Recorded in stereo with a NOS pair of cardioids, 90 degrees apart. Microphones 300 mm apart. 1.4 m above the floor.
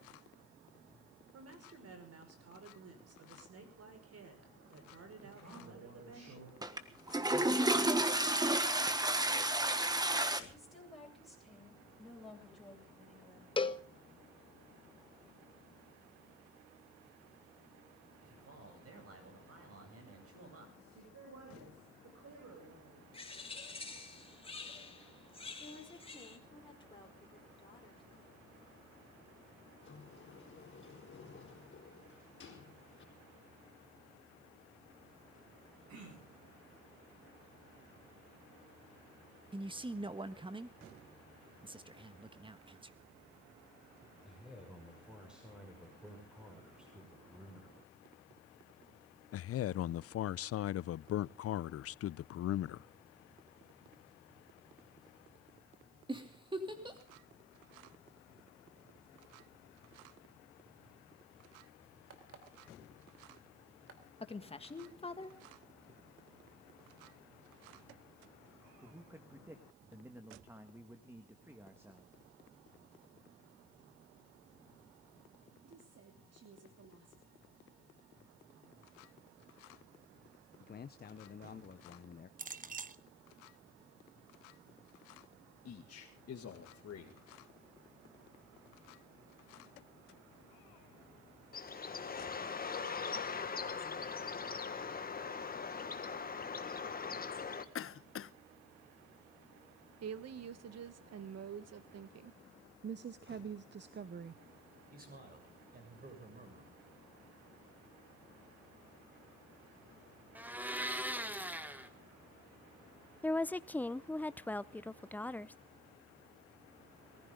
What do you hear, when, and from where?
1.3 s a woman speaking: 50° right, 5.5 m
5.2 s a man speaking: 60° right, 7.5 m
6.6 s a toilet flushing: 15° right, 1.5 m
10.5 s a woman speaking: straight ahead, 8 m
13.6 s a cowbell: 15° left, 0.8 m
18.2 s a man speaking: 50° right, 8.5 m
20.8 s a woman speaking: 55° right, 8 m
23.1 s a bird: 20° left, 3 m
25.6 s a woman speaking: 15° left, 4.5 m
29.8 s a sliding door: 40° left, 4.5 m
35.9 s throat clearing: 70° right, 8.5 m
39.5 s a man speaking: 15° right, 1.4 m
44.2 s a man speaking: 5° right, 6.5 m
49.3 s a man speaking: 50° left, 0.5 m
56.1 s a giggle: 15° right, 3 m
62.1 s an alarm clock: 50° right, 3 m
64.2 s a woman speaking: 20° left, 2 m
68.8 s a man speaking: 10° right, 1.7 m
75.6 s a woman speaking: 55° right, 3 m
80.6 s a man speaking: 30° left, 0.7 m
82.4 s a clink: 30° right, 1.0 m
85.7 s a man speaking: 55° left, 2 m
91.5 s a bird: 30° left, 1.6 m
97.8 s a cough: 45° left, 0.8 m
100.0 s a woman speaking: 55° right, 1.3 m
102.8 s a woman speaking: 35° right, 0.9 m
104.9 s a man speaking: 30° right, 7.5 m
110.3 s a blender: 5° right, 1.5 m
113.2 s a woman speaking: 5° left, 0.6 m